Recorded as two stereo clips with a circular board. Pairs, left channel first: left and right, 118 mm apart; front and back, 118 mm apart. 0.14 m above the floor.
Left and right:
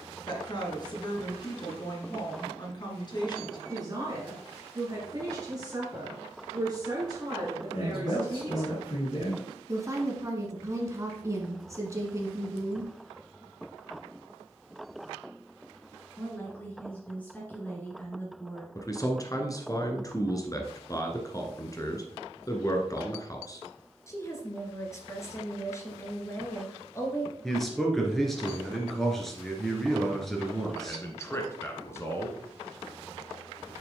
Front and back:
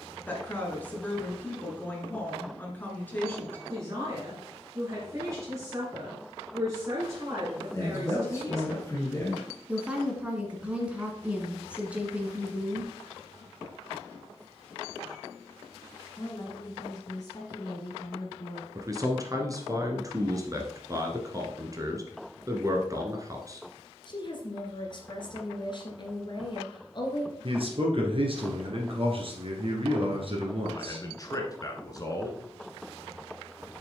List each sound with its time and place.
0.3 s a woman speaking: 65° left, 2 m
3.7 s a man speaking: 130° right, 2.5 m
7.7 s a man speaking: 60° left, 4 m
9.7 s a woman speaking: 115° right, 1.5 m
16.2 s a woman speaking: 25° left, 1.6 m
18.8 s a man speaking: 135° left, 1.4 m
24.1 s a woman speaking: 30° left, 1.9 m
27.4 s a man speaking: 175° left, 2 m
30.8 s a man speaking: 35° left, 1.4 m